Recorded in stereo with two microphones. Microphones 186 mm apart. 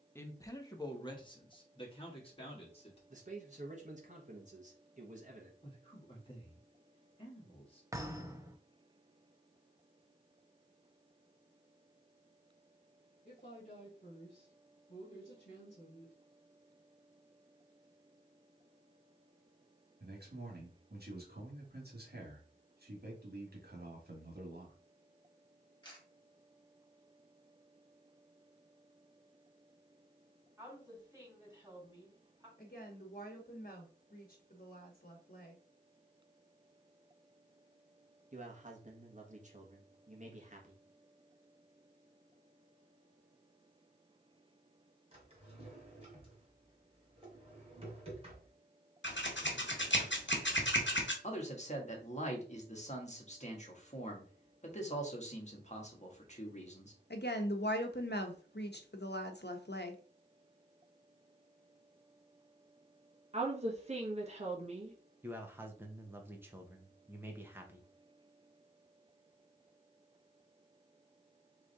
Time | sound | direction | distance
0.1 | a man speaking | 10° left (ahead or behind) | 0.8 m
3.1 | a man speaking | 45° right (ahead or behind) | 1.2 m
5.6 | a man speaking | 30° left (ahead or behind) | 1.7 m
7.9 | a thud | 15° right (ahead or behind) | 0.8 m
13.2 | a woman speaking | 45° left (ahead or behind) | 1.9 m
20.0 | a man speaking | 60° right (ahead or behind) | 1.8 m
25.8 | a camera shutter | 25° left (ahead or behind) | 1.9 m
30.6 | a woman speaking | 15° right (ahead or behind) | 3 m
32.6 | a woman speaking | 50° left (ahead or behind) | 1.1 m
38.3 | a man speaking | 40° right (ahead or behind) | 1.3 m
45.1 | a drawer | 30° right (ahead or behind) | 2.0 m
49.0 | scissors | 80° left | 1.1 m
51.2 | a man speaking | 40° left (ahead or behind) | 1.5 m
57.1 | a woman speaking | 65° left (ahead or behind) | 0.9 m
63.3 | a woman speaking | 35° right (ahead or behind) | 1.4 m
65.2 | a man speaking | 10° right (ahead or behind) | 0.9 m